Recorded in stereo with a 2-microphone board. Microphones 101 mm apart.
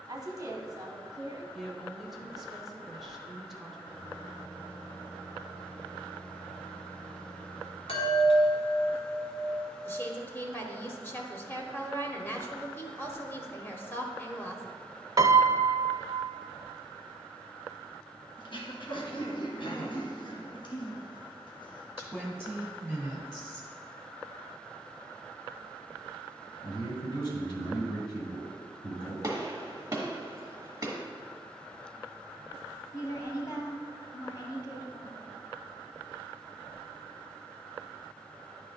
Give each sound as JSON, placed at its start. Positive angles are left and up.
{"t": 0.1, "sound": "a woman speaking", "side_deg": -35, "distance_m": 1.6}
{"t": 1.5, "sound": "a woman speaking", "side_deg": 0, "distance_m": 1.0}
{"t": 3.9, "sound": "a microwave", "side_deg": 65, "distance_m": 2.0}
{"t": 7.9, "sound": "a chime", "side_deg": 75, "distance_m": 1.8}
{"t": 9.8, "sound": "a woman speaking", "side_deg": 20, "distance_m": 0.9}
{"t": 15.2, "sound": "a piano", "side_deg": -40, "distance_m": 0.5}
{"t": 18.4, "sound": "throat clearing", "side_deg": 60, "distance_m": 1.3}
{"t": 22.0, "sound": "a woman speaking", "side_deg": 5, "distance_m": 1.6}
{"t": 26.6, "sound": "a man speaking", "side_deg": 50, "distance_m": 2.0}
{"t": 29.2, "sound": "a gunshot", "side_deg": -30, "distance_m": 1.6}
{"t": 32.9, "sound": "a woman speaking", "side_deg": 40, "distance_m": 1.5}